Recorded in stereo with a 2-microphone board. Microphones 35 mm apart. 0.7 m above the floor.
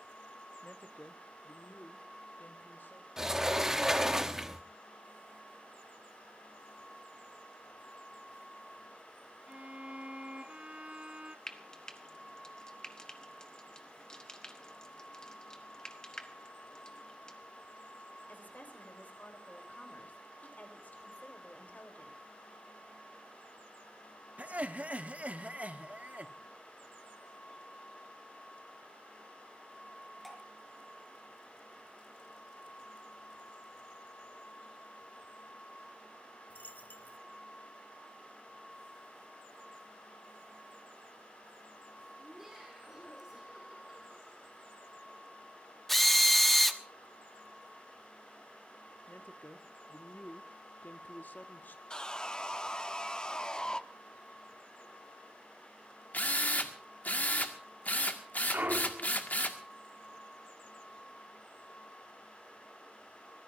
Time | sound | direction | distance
0.6 | a woman speaking | 35° left (ahead or behind) | 1.1 m
3.2 | a sliding door | 15° right (ahead or behind) | 1.1 m
9.5 | a violin | 35° right (ahead or behind) | 1.6 m
11.5 | frying | 20° left (ahead or behind) | 1.5 m
18.3 | a woman speaking | 55° left (ahead or behind) | 3.5 m
24.4 | laughter | 45° right (ahead or behind) | 1.4 m
30.2 | dripping | 5° left (ahead or behind) | 4 m
36.5 | a dropped coin | 60° left (ahead or behind) | 2 m
42.2 | laughter | 15° right (ahead or behind) | 7 m
45.9 | a drill | 5° left (ahead or behind) | 1.0 m
49.1 | a woman speaking | 60° left (ahead or behind) | 1.1 m
51.9 | sawing | 25° left (ahead or behind) | 0.9 m
56.1 | a drill | 50° left (ahead or behind) | 1.9 m
58.5 | a clunk | 60° right (ahead or behind) | 1.9 m